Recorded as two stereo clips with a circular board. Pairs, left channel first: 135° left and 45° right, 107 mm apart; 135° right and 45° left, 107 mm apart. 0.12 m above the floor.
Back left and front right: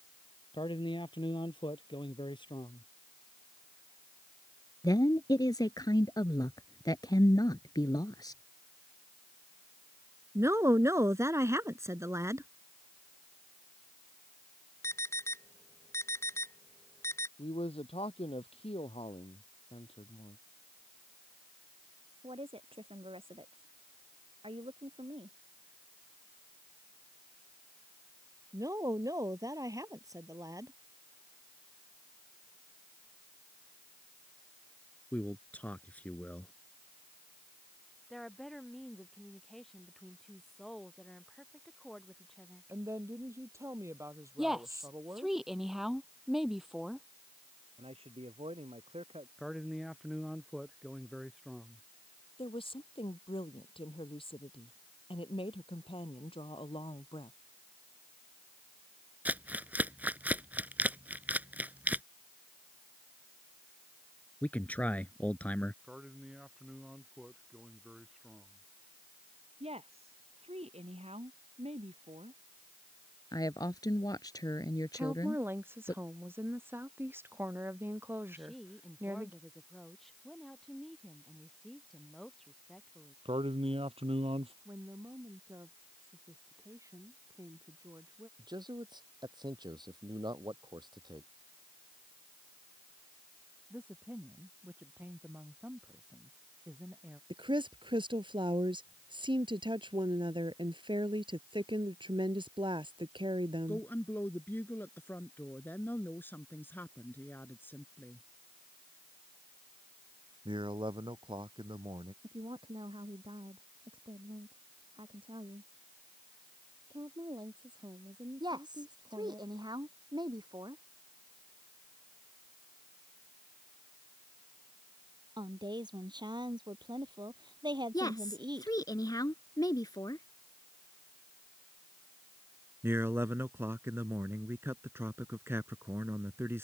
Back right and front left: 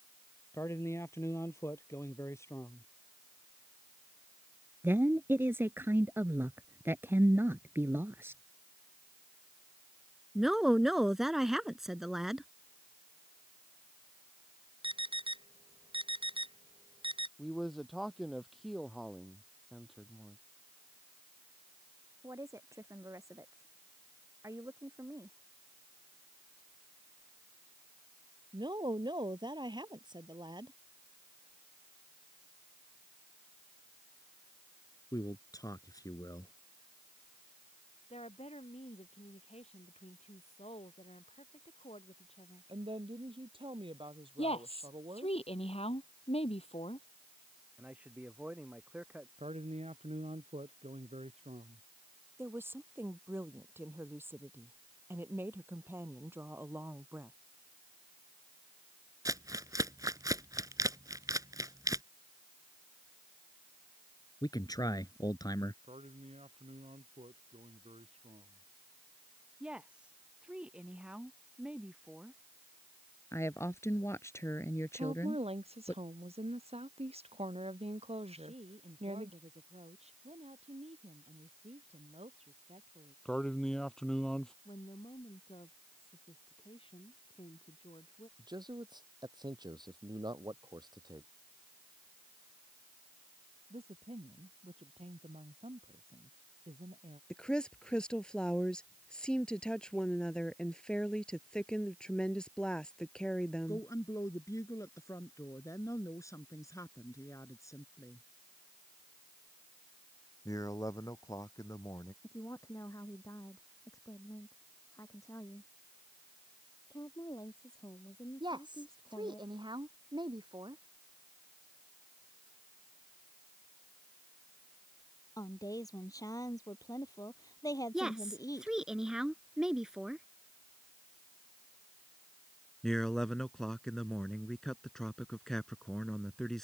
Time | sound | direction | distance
0.5 | a man speaking | 165° left | ?
4.8 | a woman speaking | 105° left | ?
10.3 | a woman speaking | 40° right | ?
14.8 | an alarm | 75° left | ?
17.4 | a man speaking | 135° left | ?
22.2 | a woman speaking | 15° right | ?
28.5 | a woman speaking | 5° left | ?
35.1 | a man speaking | 155° right | ?
38.1 | a woman speaking | 135° right | ?
42.7 | a woman speaking | 15° left | ?
44.4 | a woman speaking | 130° right | ?
47.8 | a man speaking | 35° right | ?
49.4 | a man speaking | 45° left | ?
52.4 | a woman speaking | 110° left | ?
59.2 | crumpling | 20° left | ?
64.4 | a man speaking | 155° right | ?
65.8 | a man speaking | 40° left | ?
69.6 | a woman speaking | 35° right | ?
73.3 | a woman speaking | 170° left | ?
74.9 | a woman speaking | 25° left | ?
78.3 | a woman speaking | 50° left | ?
83.2 | a man speaking | 50° right | ?
84.7 | a woman speaking | 105° right | ?
88.4 | a man speaking | straight ahead | ?
93.7 | a woman speaking | 30° left | ?
97.3 | a woman speaking | 55° right | ?
103.7 | a woman speaking | 170° right | ?
110.5 | a man speaking | 80° right | ?
112.2 | a woman speaking | 75° right | ?
116.9 | a woman speaking | 85° right | ?
118.4 | a woman speaking | straight ahead | ?
125.4 | a woman speaking | 85° right | ?
127.9 | a woman speaking | 125° left | ?
132.8 | a man speaking | 60° right | ?